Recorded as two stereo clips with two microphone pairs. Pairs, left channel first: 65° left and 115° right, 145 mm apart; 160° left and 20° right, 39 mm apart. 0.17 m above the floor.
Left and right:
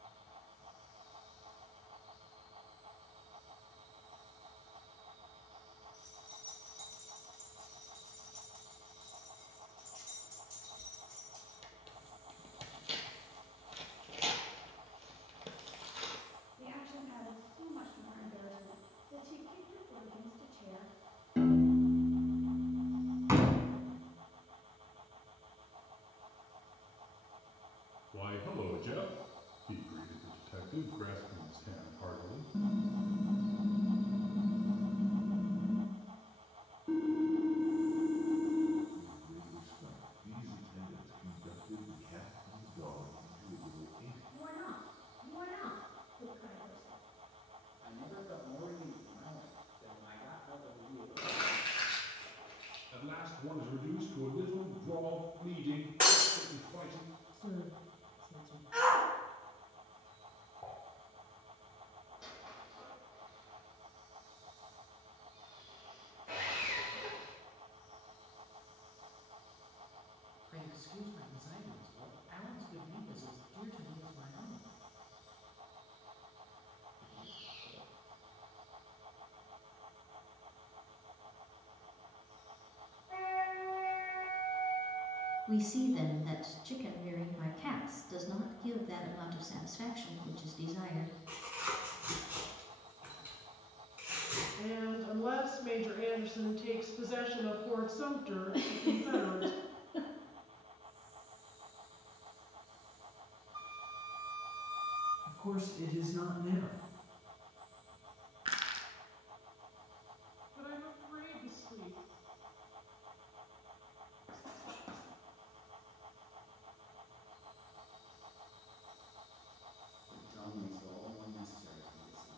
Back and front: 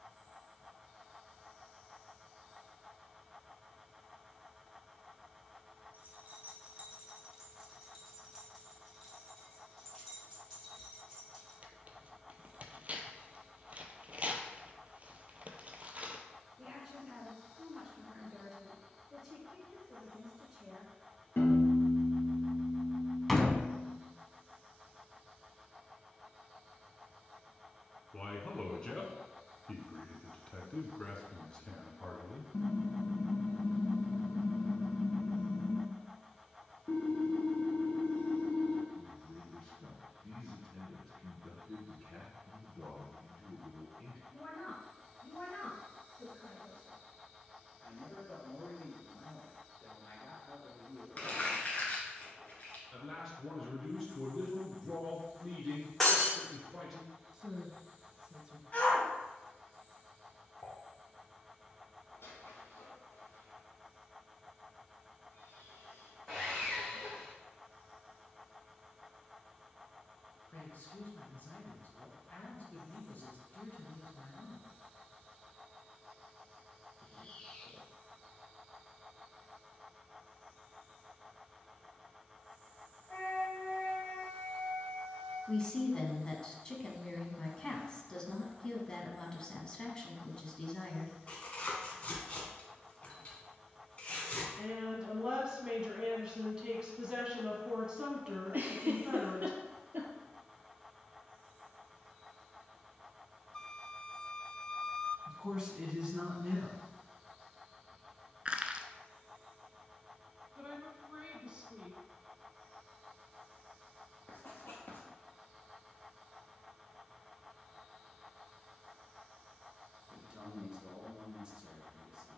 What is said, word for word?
The actions have it so much more embarrassing that she kicked her foot against a chair. "Why, hello, Jeff," he greeted the detective, grasping his hand heartily. With great respect, these attendants conducted the cat and the dog into a little ante. "You are not! You are not!" Sid cried hoarsely. I never felt more relieved in my life than when I got out of the vehicle. At last one is reduced to a little grovel, bleeding, desperately frightened. "Sir," he answered. "Pray excuse my anxieties, but Alan's good name is as dear to me as my own." We see then that chicken rearing by cats does not give that amount of satisfaction which is desired. And unless Major Anderson takes possession of Fort Sumter, the Confederate... Of course, it is not new. But I'm afraid to sleep. Don't tell me it's all unnecessary for me to sleep.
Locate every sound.
5.9 s keys jangling: 5° left, 1.6 m; by 11.5 s 85° left, 5 m
11.6 s tearing paper: 75° right, 0.8 m
16.6 s a woman speaking: 105° right, 2 m
21.4 s a piano: 160° left, 1.6 m
23.3 s a door slam: 120° right, 0.9 m
28.1 s a man speaking: 95° left, 1.3 m
32.5 s typing on a keyboard: 160° left, 0.7 m
39.0 s a man speaking: 110° right, 2.5 m
44.3 s a woman speaking: 90° left, 3 m
47.8 s a man speaking: 120° left, 3 m
51.2 s crumpling: 110° left, 1.8 m
52.9 s a man speaking: 100° right, 1.9 m
56.0 s breaking glass: 120° right, 3 m
57.3 s a woman speaking: 40° left, 1.2 m
58.7 s a shout: 165° left, 1.6 m
60.6 s dishes clattering: 125° left, 2.5 m
62.1 s a squeak: 160° left, 1.4 m
66.3 s sawing: 125° right, 2.5 m
70.5 s a man speaking: 145° left, 1.8 m
77.0 s a squeak: 135° right, 0.9 m
83.1 s a flute: 135° left, 3 m
85.5 s a woman speaking: 150° left, 1.1 m
91.3 s tearing paper: straight behind, 1.6 m
94.6 s a woman speaking: 25° right, 1.5 m
98.5 s a giggle: 15° left, 1.2 m
103.5 s a flute: 140° right, 0.5 m
105.3 s a man speaking: 70° right, 1.2 m
108.5 s crushing: 75° right, 0.5 m
110.5 s a woman speaking: 10° left, 1.2 m
114.3 s writing: 175° right, 1.6 m
120.1 s a man speaking: 20° left, 2 m